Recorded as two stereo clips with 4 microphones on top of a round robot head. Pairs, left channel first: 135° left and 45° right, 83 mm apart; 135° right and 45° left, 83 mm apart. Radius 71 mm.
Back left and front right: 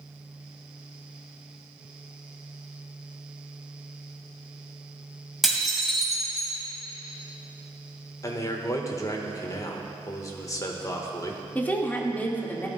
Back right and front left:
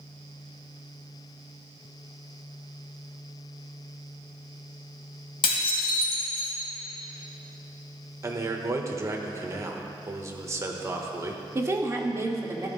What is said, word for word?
And they are going to drag the canal, Elizabeth said thoughtfully. If it hadn't been for the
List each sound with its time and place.
5.4 s dishes clattering: 135° right, 2 m
8.2 s a man speaking: 95° left, 1.3 m
11.6 s a woman speaking: 75° left, 1.4 m